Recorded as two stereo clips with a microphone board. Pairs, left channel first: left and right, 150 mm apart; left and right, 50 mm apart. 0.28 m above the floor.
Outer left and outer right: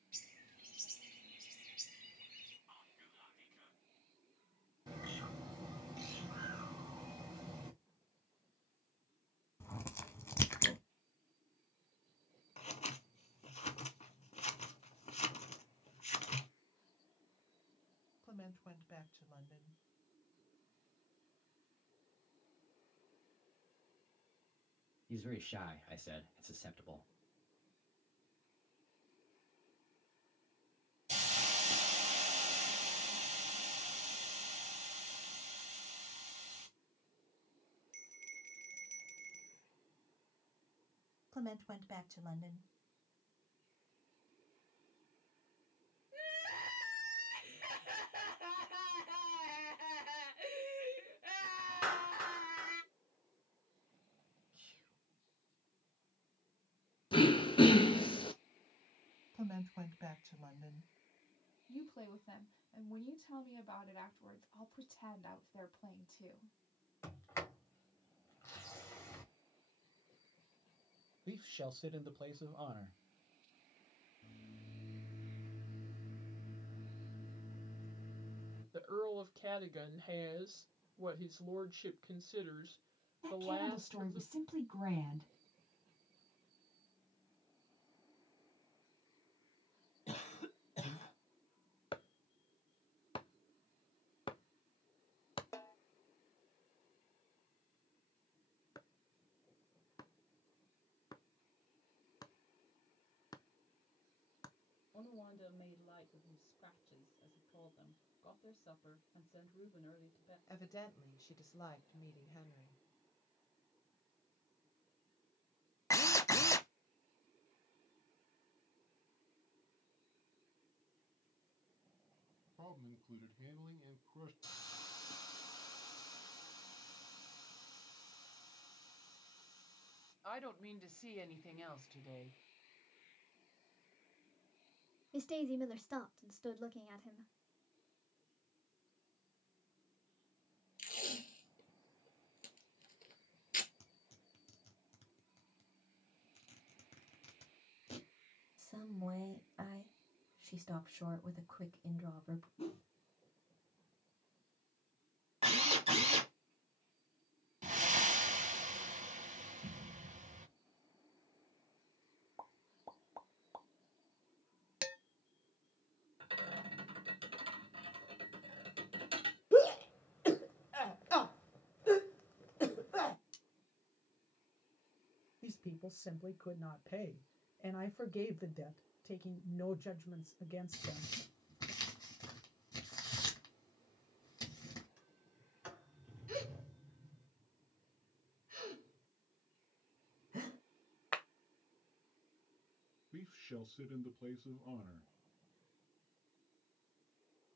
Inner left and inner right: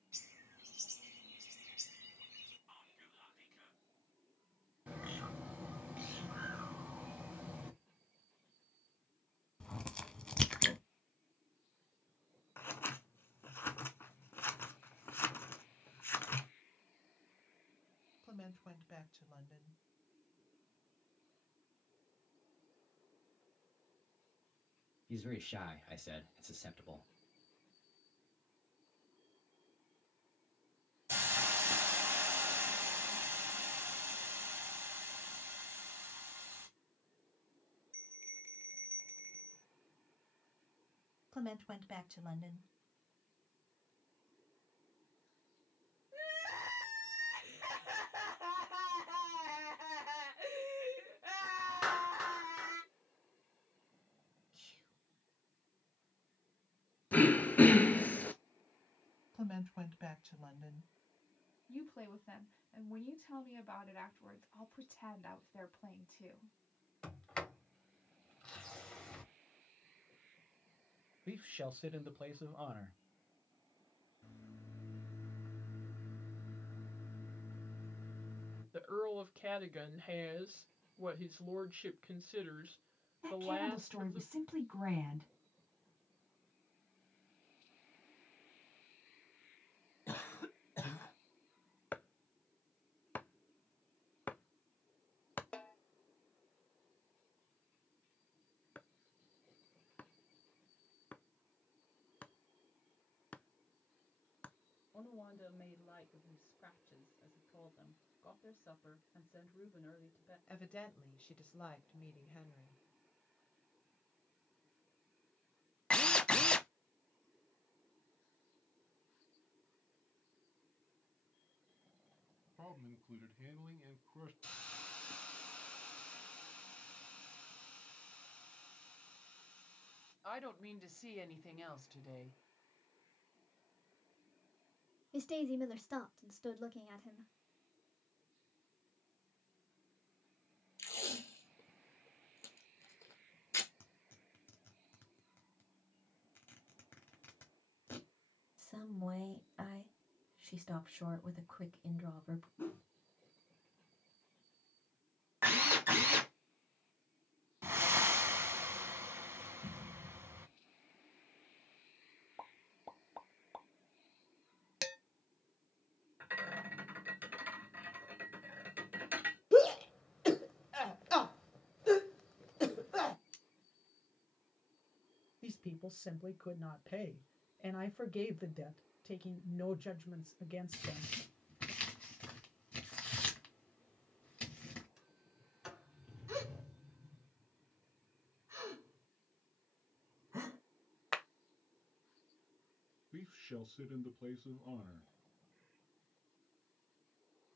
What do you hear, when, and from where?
0.1 s a bird: 70° right (ahead or behind), 1.2 m
2.7 s whispering: 10° right (ahead or behind), 3 m
4.9 s a bird: 30° right (ahead or behind), 2.5 m
9.6 s a crack: 15° left (ahead or behind), 0.8 m
12.6 s scissors: 50° left (ahead or behind), 0.6 m
18.2 s a woman speaking: 10° left (ahead or behind), 1.3 m
25.1 s a man speaking: 10° left (ahead or behind), 1.6 m
31.1 s a hiss: 50° right (ahead or behind), 1.6 m
37.9 s a bell: 60° right (ahead or behind), 0.6 m
41.3 s a woman speaking: 20° right (ahead or behind), 1.3 m
46.1 s crying: 85° right, 2.5 m
51.8 s a clap: 10° right (ahead or behind), 3 m
54.5 s whispering: 10° right (ahead or behind), 1.5 m
57.1 s throat clearing: 35° left (ahead or behind), 0.7 m
59.3 s a woman speaking: 20° right (ahead or behind), 1.8 m
61.7 s a woman speaking: 35° left (ahead or behind), 2.5 m
67.0 s a sliding door: 20° left (ahead or behind), 1.7 m
71.3 s a man speaking: 30° right (ahead or behind), 1.1 m
74.2 s a microwave: 60° left (ahead or behind), 2 m
78.7 s a woman speaking: 30° right (ahead or behind), 1.0 m
83.2 s a woman speaking: 30° right (ahead or behind), 2.5 m
90.1 s a cough: 50° left (ahead or behind), 1.6 m
91.9 s chopping: 35° left (ahead or behind), 0.6 m
95.5 s a snare drum: 20° left (ahead or behind), 0.6 m
98.8 s chopping: 25° left (ahead or behind), 0.6 m
104.9 s a woman speaking: 40° left (ahead or behind), 1.7 m
110.5 s a woman speaking: 25° left (ahead or behind), 1.0 m
115.9 s a drill: 20° left (ahead or behind), 0.7 m
122.6 s a man speaking: 30° right (ahead or behind), 1.8 m
124.4 s a hiss: 25° left (ahead or behind), 1.2 m
130.2 s a woman speaking: 5° left (ahead or behind), 1.1 m
135.1 s a woman speaking: 5° right (ahead or behind), 0.9 m
140.8 s tape being pulled: 70° left (ahead or behind), 1.0 m
143.8 s tearing paper: 45° left (ahead or behind), 1.5 m
148.6 s a woman speaking: 15° right (ahead or behind), 1.6 m
152.6 s a whoosh: 45° left (ahead or behind), 1.4 m
155.4 s a drill: 45° right (ahead or behind), 2.5 m
157.6 s breathing: 60° right (ahead or behind), 0.7 m
162.4 s a pop: 20° right (ahead or behind), 0.6 m
164.8 s dishes clattering: 5° right (ahead or behind), 1.1 m
166.2 s a rattle: 40° right (ahead or behind), 0.6 m
169.5 s a shout: 15° left (ahead or behind), 0.9 m
173.3 s cutlery clinking: 30° left (ahead or behind), 0.7 m
175.4 s a woman speaking: 20° left (ahead or behind), 1.1 m
180.7 s tearing paper: 25° left (ahead or behind), 2.5 m
185.0 s a sliding door: 10° right (ahead or behind), 2.5 m
186.3 s a gasp: 70° right (ahead or behind), 2.5 m
191.1 s a clap: 10° left (ahead or behind), 0.7 m
193.1 s a man speaking: 20° right (ahead or behind), 3 m